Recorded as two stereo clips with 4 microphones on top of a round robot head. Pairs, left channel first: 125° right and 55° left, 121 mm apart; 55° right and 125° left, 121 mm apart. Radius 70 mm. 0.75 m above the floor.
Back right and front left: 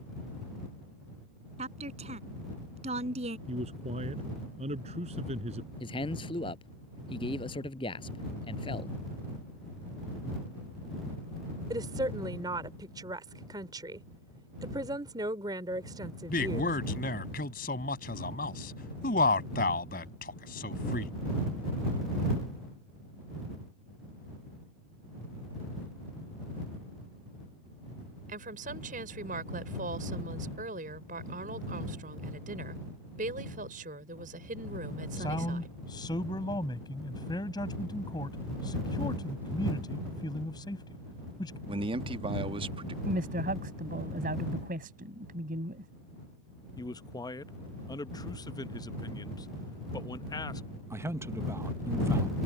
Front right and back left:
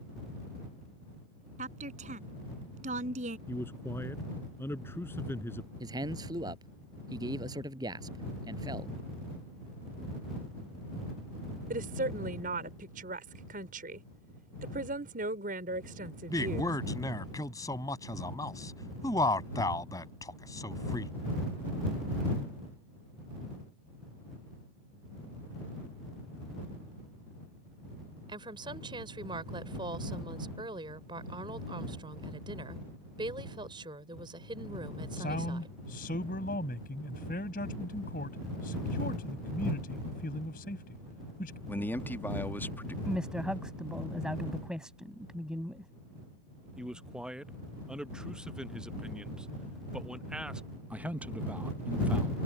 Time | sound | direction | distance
1.6 | a woman speaking | 95° left | ?
3.5 | a man speaking | 15° left | ?
5.8 | a man speaking | 175° right | ?
11.7 | a woman speaking | 115° left | ?
16.3 | a man speaking | 120° right | ?
28.3 | a woman speaking | 70° left | ?
35.2 | a man speaking | 65° right | ?
41.7 | a man speaking | 15° left | ?
43.0 | a woman speaking | 40° left | ?
46.8 | a man speaking | 155° right | ?
50.9 | a man speaking | 65° left | ?